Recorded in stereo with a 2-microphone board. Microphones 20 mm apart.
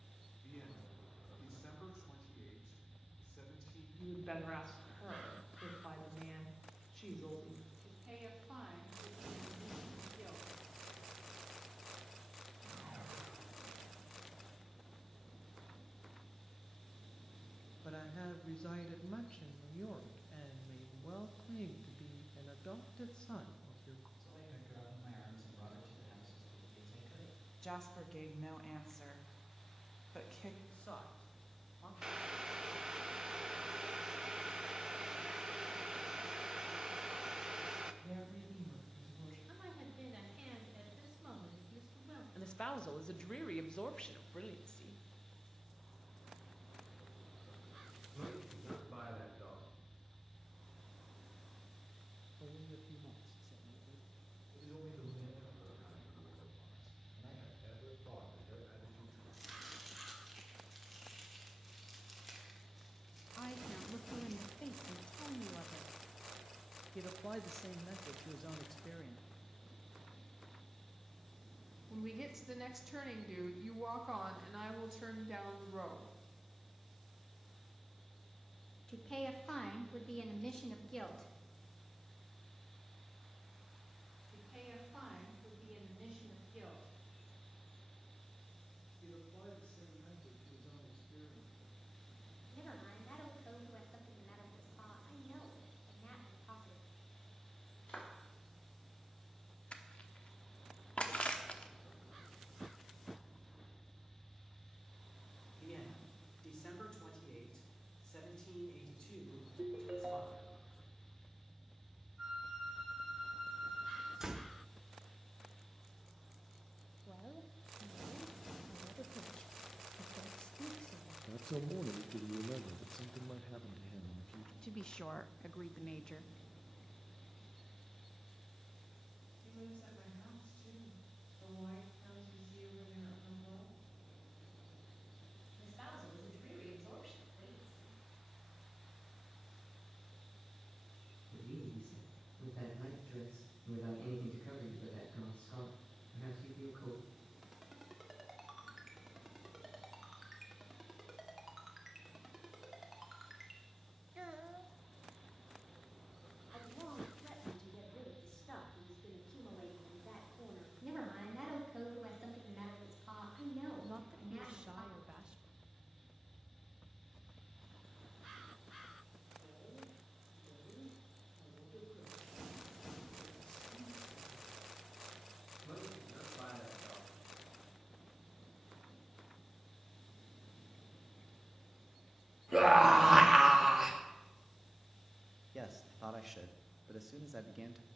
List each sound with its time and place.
0.4 s a man speaking: 65° left (ahead or behind), 2.5 m
4.0 s a woman speaking: 20° left (ahead or behind), 2 m
7.8 s a woman speaking: 25° right (ahead or behind), 3 m
12.6 s a whoosh: 70° right (ahead or behind), 1.3 m
17.8 s a woman speaking: 45° left (ahead or behind), 1.0 m
24.2 s a man speaking: 10° left (ahead or behind), 5 m
27.6 s a woman speaking: 20° left (ahead or behind), 1.5 m
30.7 s a man speaking: 75° left (ahead or behind), 1.8 m
32.0 s boiling: 30° right (ahead or behind), 0.7 m
38.0 s a woman speaking: 45° left (ahead or behind), 6 m
39.5 s a woman speaking: 30° right (ahead or behind), 1.5 m
42.4 s a woman speaking: 40° left (ahead or behind), 0.9 m
48.1 s a man speaking: 10° right (ahead or behind), 5.5 m
52.4 s a man speaking: centre (ahead or behind), 1.1 m
54.5 s a man speaking: centre (ahead or behind), 4 m
59.3 s chopping: centre (ahead or behind), 1.8 m
63.4 s a woman speaking: 60° left (ahead or behind), 1.0 m
67.0 s a man speaking: 15° left (ahead or behind), 0.9 m
71.9 s a woman speaking: 10° right (ahead or behind), 1.6 m
78.9 s a woman speaking: 25° left (ahead or behind), 1.7 m
84.3 s a woman speaking: 5° right (ahead or behind), 3.5 m
89.0 s a man speaking: 70° left (ahead or behind), 2.5 m
92.5 s a woman speaking: 65° left (ahead or behind), 2.5 m
97.9 s a clap: 70° left (ahead or behind), 2 m
99.7 s crushing: 80° left, 1.0 m
105.6 s a man speaking: 35° left (ahead or behind), 3 m
109.6 s a ringtone: 45° right (ahead or behind), 0.8 m
112.2 s a flute: 30° right (ahead or behind), 4.5 m
114.2 s a door slam: 25° right (ahead or behind), 0.9 m
117.1 s a woman speaking: 50° left (ahead or behind), 1.1 m
121.3 s a man speaking: 25° left (ahead or behind), 0.7 m
124.6 s a woman speaking: 40° left (ahead or behind), 0.5 m
129.4 s a woman speaking: 80° left, 4.5 m
135.6 s a woman speaking: 5° left (ahead or behind), 6 m
141.3 s a man speaking: 65° left (ahead or behind), 5.5 m
147.4 s a ringtone: 10° right (ahead or behind), 1.7 m
154.2 s a child speaking: 50° right (ahead or behind), 0.7 m
156.5 s a woman speaking: 30° left (ahead or behind), 2.5 m
160.8 s a woman speaking: 5° right (ahead or behind), 3 m
163.8 s a woman speaking: 45° right (ahead or behind), 1.0 m
169.4 s a woman speaking: 50° left (ahead or behind), 4 m
175.6 s a man speaking: 85° left, 4.5 m
182.5 s a scream: 10° right (ahead or behind), 1.8 m
185.5 s a man speaking: 10° right (ahead or behind), 1.1 m